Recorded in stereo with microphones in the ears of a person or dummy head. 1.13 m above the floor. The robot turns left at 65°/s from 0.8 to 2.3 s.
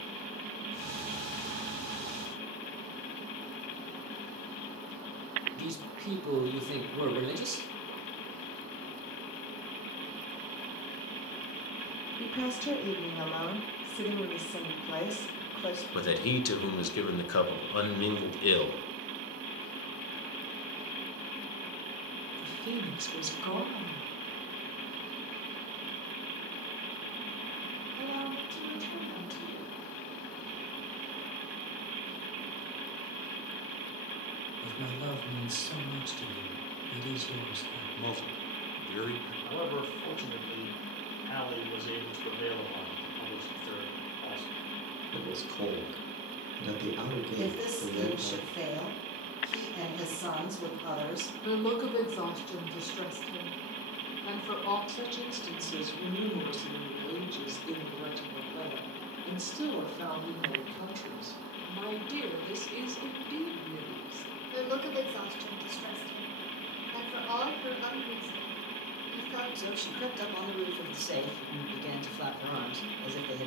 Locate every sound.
5.6 s a man speaking: 70° right (ahead or behind), 0.7 m
12.2 s a woman speaking: 15° left (ahead or behind), 0.5 m
15.9 s a man speaking: 65° left (ahead or behind), 0.6 m
22.4 s a woman speaking: 30° right (ahead or behind), 1.6 m
27.9 s a woman speaking: 55° right (ahead or behind), 1.0 m
34.6 s a man speaking: 35° right (ahead or behind), 2.5 m
38.0 s a man speaking: 40° left (ahead or behind), 0.5 m
39.5 s a man speaking: 35° left (ahead or behind), 0.8 m
45.1 s a man speaking: 45° right (ahead or behind), 1.1 m
47.4 s a woman speaking: 10° right (ahead or behind), 1.7 m
51.4 s a woman speaking: 30° left (ahead or behind), 0.8 m
54.9 s a woman speaking: 40° right (ahead or behind), 2.5 m
61.6 s a woman speaking: 15° right (ahead or behind), 0.8 m
64.5 s a woman speaking: 20° right (ahead or behind), 1.6 m
69.5 s a man speaking: 55° right (ahead or behind), 1.4 m